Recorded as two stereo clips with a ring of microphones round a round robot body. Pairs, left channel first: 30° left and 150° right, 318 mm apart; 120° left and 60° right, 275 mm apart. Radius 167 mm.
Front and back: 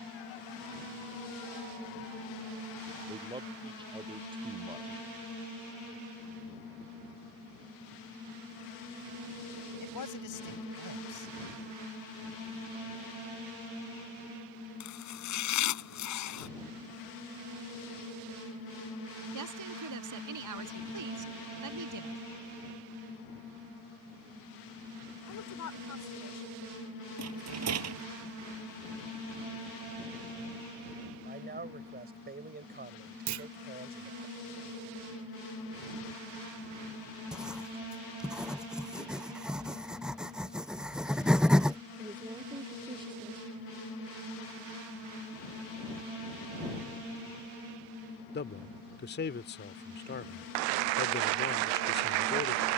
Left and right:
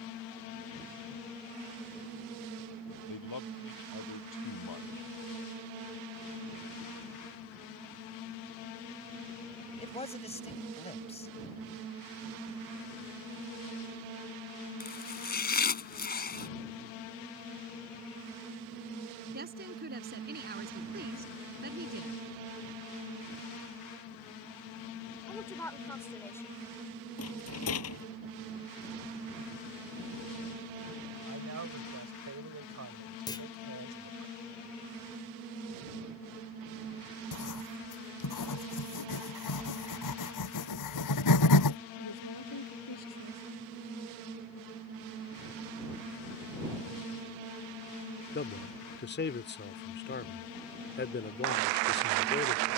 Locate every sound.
3.1 s a man speaking: 135° left
9.8 s a man speaking: 55° left
14.8 s chopping: 65° left
19.3 s a woman speaking: 120° right
25.3 s a woman speaking: 40° left
27.2 s a rattle: 165° left
31.2 s a man speaking: 90° right
33.3 s a clunk: 165° right
37.3 s writing: 120° left
42.0 s a woman speaking: 135° left
48.3 s a man speaking: 80° left